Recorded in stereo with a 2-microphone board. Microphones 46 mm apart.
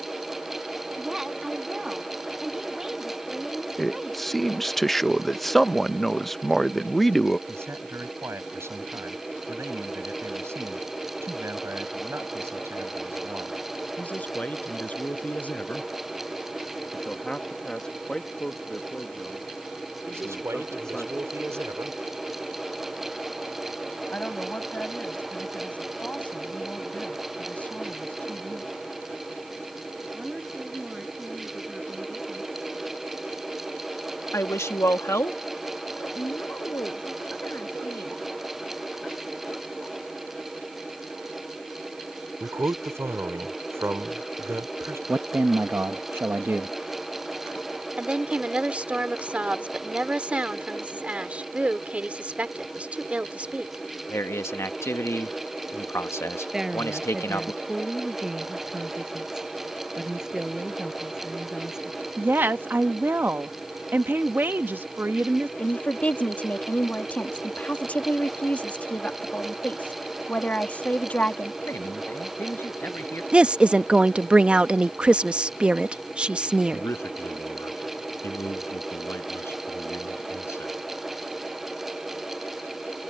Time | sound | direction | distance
1.0 | a woman speaking | 10° right (ahead or behind) | ?
3.8 | a man speaking | 5° left (ahead or behind) | ?
7.5 | a man speaking | 65° right (ahead or behind) | ?
14.0 | a man speaking | 35° left (ahead or behind) | ?
16.9 | a man speaking | 15° left (ahead or behind) | ?
20.1 | a man speaking | 80° right | ?
24.1 | a woman speaking | 30° left (ahead or behind) | ?
30.1 | a woman speaking | 10° right (ahead or behind) | ?
34.3 | a woman speaking | 80° left | ?
36.0 | a woman speaking | 60° left (ahead or behind) | ?
42.4 | a man speaking | 75° right (ahead or behind) | ?
45.1 | a man speaking | 55° right (ahead or behind) | ?
48.0 | a woman speaking | 30° right (ahead or behind) | ?
54.1 | a man speaking | 70° left (ahead or behind) | ?
56.5 | a woman speaking | 10° right (ahead or behind) | ?
62.2 | a woman speaking | 45° right (ahead or behind) | ?
65.6 | a woman speaking | 35° left (ahead or behind) | ?
71.7 | a man speaking | 55° left (ahead or behind) | ?
73.3 | a woman speaking | 25° right (ahead or behind) | ?
76.7 | a man speaking | 70° left (ahead or behind) | ?